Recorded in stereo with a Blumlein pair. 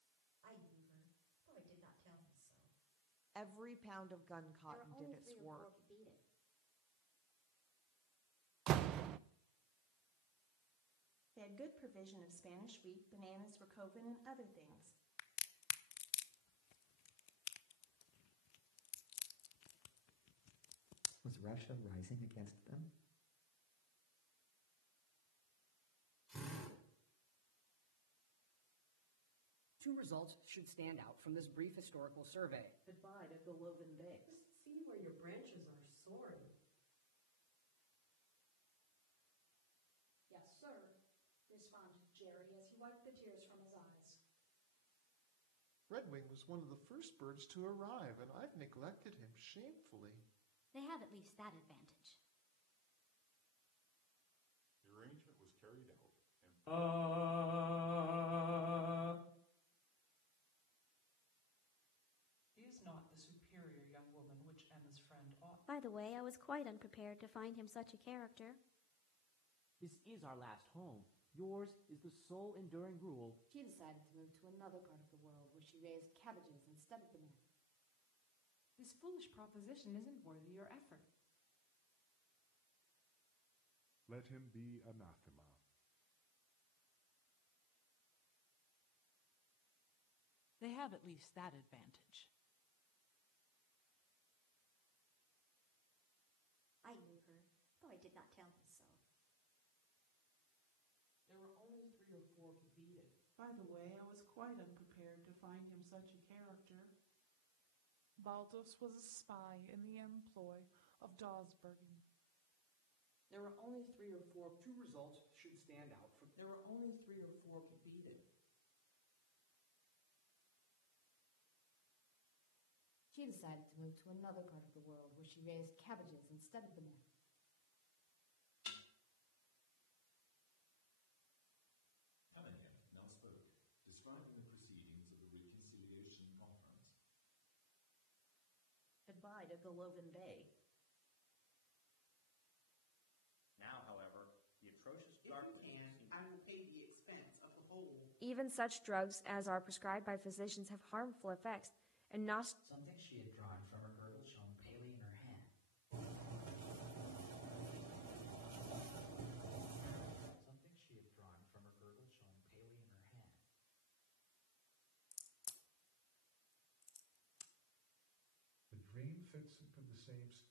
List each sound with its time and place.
0.4 s a woman speaking: 60° right, 5 m
3.4 s a woman speaking: 10° right, 1.0 m
4.7 s a woman speaking: 5° right, 3 m
8.7 s a door slam: 30° right, 0.6 m
11.4 s a woman speaking: 10° right, 3 m
15.2 s a crack: 45° left, 0.5 m
21.2 s a man speaking: 45° left, 1.6 m
26.3 s a drill: 5° left, 5.5 m
29.8 s a man speaking: 70° right, 0.7 m
32.9 s a woman speaking: 10° right, 3 m
34.3 s a woman speaking: 70° right, 5.5 m
40.3 s a woman speaking: 65° right, 3.5 m
45.9 s a man speaking: 45° right, 1.5 m
50.7 s a woman speaking: 5° left, 1.8 m
54.8 s a man speaking: 25° right, 3.5 m
56.7 s singing: 30° left, 3 m
62.6 s a woman speaking: 15° left, 6 m
65.7 s a woman speaking: 25° left, 0.8 m
69.8 s a man speaking: straight ahead, 1.0 m
73.5 s a woman speaking: 25° right, 2.5 m
78.8 s a woman speaking: 20° left, 2 m
84.1 s a man speaking: 5° right, 0.8 m
90.6 s a woman speaking: 30° left, 0.6 m
96.8 s a woman speaking: 15° right, 3 m
101.3 s a woman speaking: 10° left, 5.5 m
103.4 s a woman speaking: 50° right, 2.5 m
108.2 s a woman speaking: 55° right, 0.8 m
113.3 s a woman speaking: 15° right, 4 m
114.6 s a man speaking: 25° right, 4.5 m
116.4 s a woman speaking: 65° left, 2 m
123.1 s a woman speaking: 50° left, 1.6 m
128.7 s dishes clattering: 50° left, 1.9 m
132.3 s a man speaking: 65° left, 3 m
139.1 s a woman speaking: 5° left, 2 m
143.6 s a man speaking: 55° left, 1.9 m
145.2 s a woman speaking: 70° left, 2.5 m
148.2 s a woman speaking: straight ahead, 0.7 m
152.6 s a man speaking: 65° left, 4.5 m
155.9 s boiling: 70° right, 4 m
160.4 s a man speaking: 40° left, 5 m
165.1 s a crack: 30° left, 1.2 m
168.7 s a man speaking: 40° right, 4.5 m